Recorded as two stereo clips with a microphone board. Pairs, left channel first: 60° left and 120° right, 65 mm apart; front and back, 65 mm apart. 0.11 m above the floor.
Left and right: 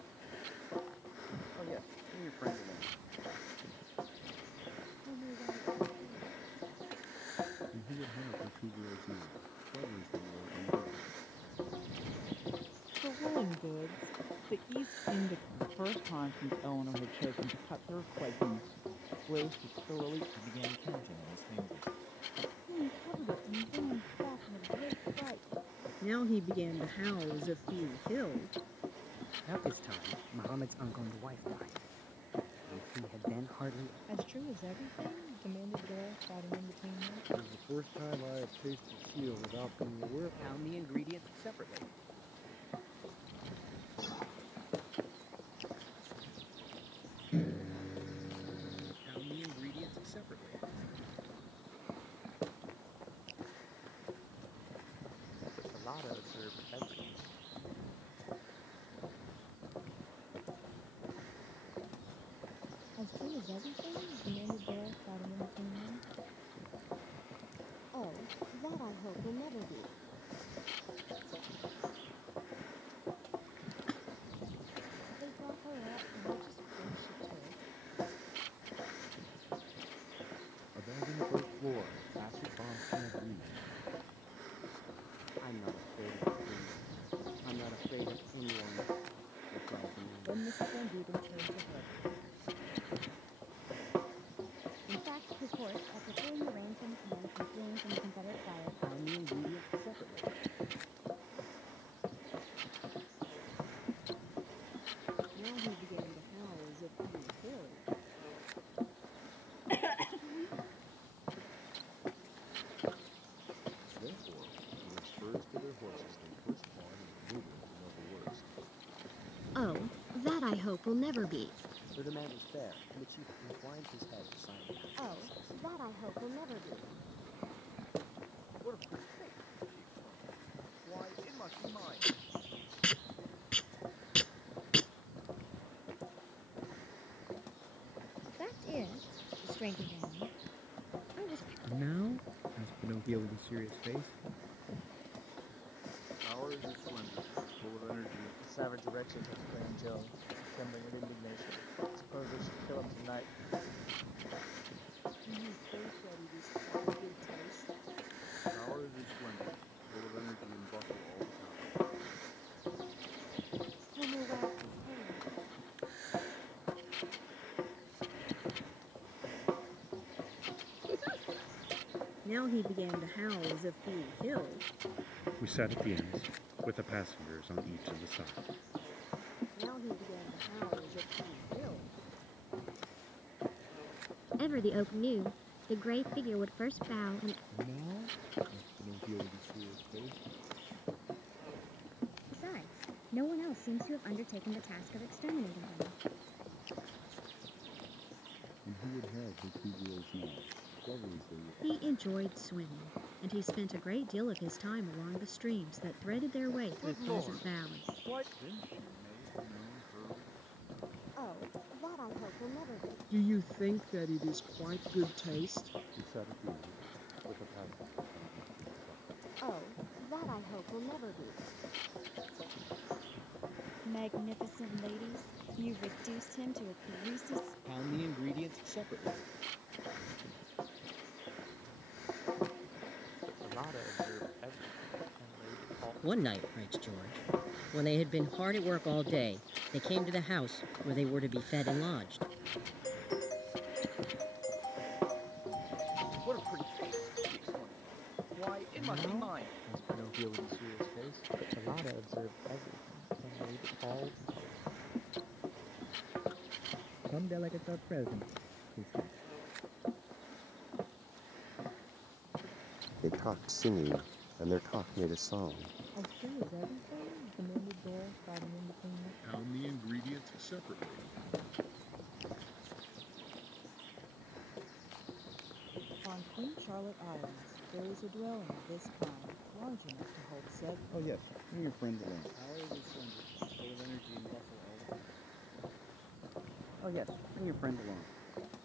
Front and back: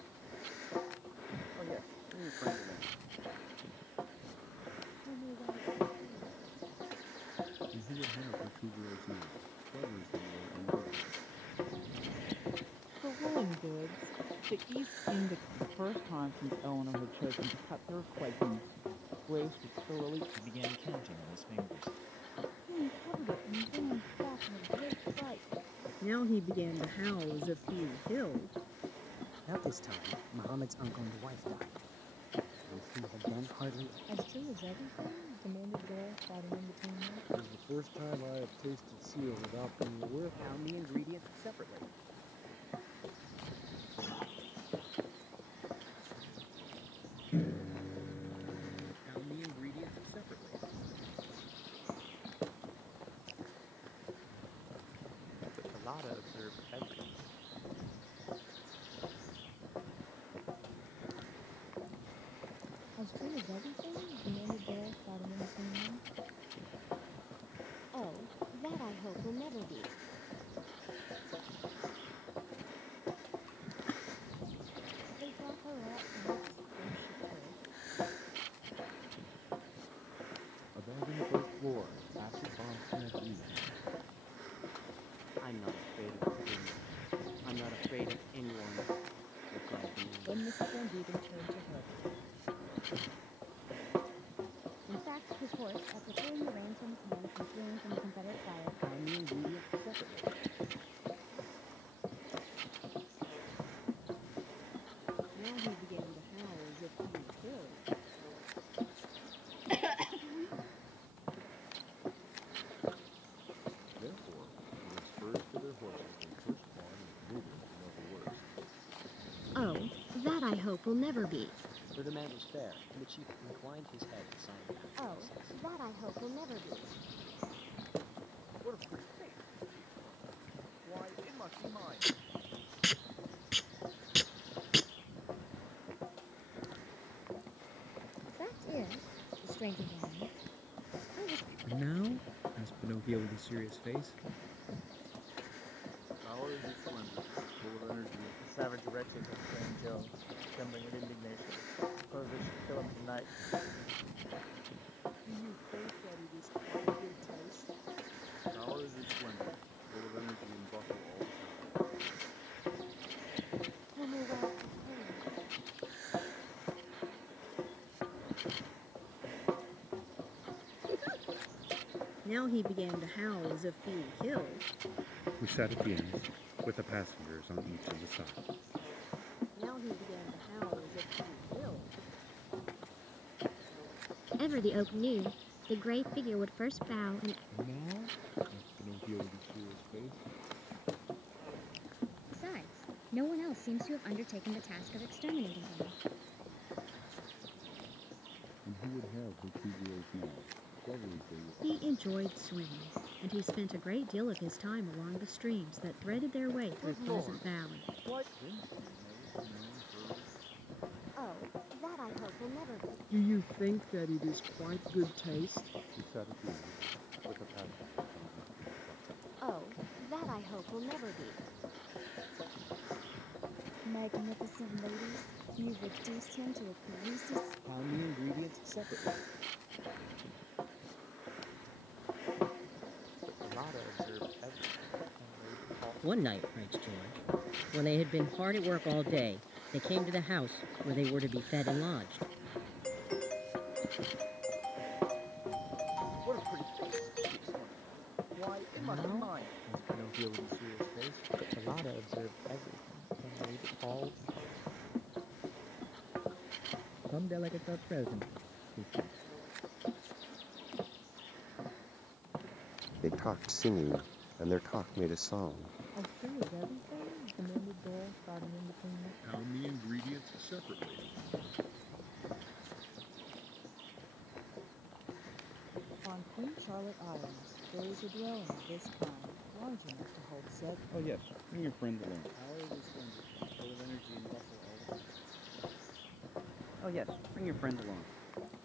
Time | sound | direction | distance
1.6 | a man speaking | 125° left | ?
5.0 | a woman speaking | 50° right | ?
7.7 | a man speaking | 55° right | ?
13.0 | a woman speaking | 120° left | ?
15.6 | a woman speaking | 130° left | ?
20.4 | a man speaking | 110° left | ?
22.7 | a woman speaking | 40° left | ?
26.0 | a woman speaking | straight ahead | ?
29.5 | a man speaking | straight behind | ?
34.1 | a woman speaking | 170° left | ?
37.3 | a man speaking | 175° left | ?
40.4 | a man speaking | 145° left | ?
44.0 | a guitar | 45° left | ?
47.3 | a microwave | straight ahead | ?
49.0 | a man speaking | 30° right | ?
55.6 | a man speaking | 110° left | ?
63.0 | a woman speaking | 165° right | ?
67.9 | a woman speaking | 70° left | ?
73.9 | a splash | straight ahead | ?
75.2 | a woman speaking | 130° right | ?
80.8 | a man speaking | 160° right | ?
85.4 | a woman speaking | 70° left | ?
90.2 | a woman speaking | 80° right | ?
94.9 | a woman speaking | 150° right | ?
98.8 | a man speaking | 120° left | ?
105.3 | a woman speaking | 140° right | ?
109.7 | a cough | 115° left | ?
114.0 | a man speaking | 125° right | ?
119.5 | a woman speaking | 145° left | ?
122.0 | a man speaking | 110° left | ?
125.0 | a woman speaking | 150° right | ?
128.6 | a man speaking | 120° left | ?
132.0 | tape being pulled | 95° left | ?
138.3 | a woman speaking | 15° right | ?
141.7 | a man speaking | 85° right | ?
146.2 | a man speaking | 145° left | ?
148.4 | a man speaking | 50° left | ?
155.2 | a woman speaking | 100° left | ?
158.5 | a man speaking | 120° left | ?
164.0 | a woman speaking | 170° right | ?
170.9 | a giggle | 175° right | ?
172.2 | a woman speaking | 115° right | ?
175.4 | a man speaking | 175° right | ?
179.6 | a woman speaking | 110° left | ?
184.4 | a woman speaking | 65° left | ?
187.5 | a man speaking | 70° right | ?
192.3 | a woman speaking | 90° left | ?
198.7 | a man speaking | 55° left | ?
201.6 | a woman speaking | 135° left | ?
206.8 | a man speaking | 170° left | ?
208.3 | a man speaking | straight behind | ?
211.2 | a woman speaking | 80° left | ?
213.1 | a woman speaking | 15° right | ?
216.0 | a man speaking | 110° right | ?
219.4 | a woman speaking | 95° left | ?
223.8 | a woman speaking | 160° left | ?
227.7 | a man speaking | 160° left | ?
233.3 | a man speaking | 165° left | ?
236.0 | a man speaking | 140° left | ?
242.8 | a doorbell | 75° left | ?
246.3 | a man speaking | 160° left | ?
248.8 | a man speaking | 130° left | ?
251.4 | a man speaking | 90° right | ?
257.1 | a man speaking | 130° right | ?
263.0 | a man speaking | 100° right | ?
265.9 | a woman speaking | 125° right | ?
269.2 | a man speaking | 135° left | ?
275.9 | a woman speaking | 155° right | ?
280.9 | a man speaking | 50° left | ?
282.4 | a man speaking | 20° left | ?
286.8 | a man speaking | 100° right | ?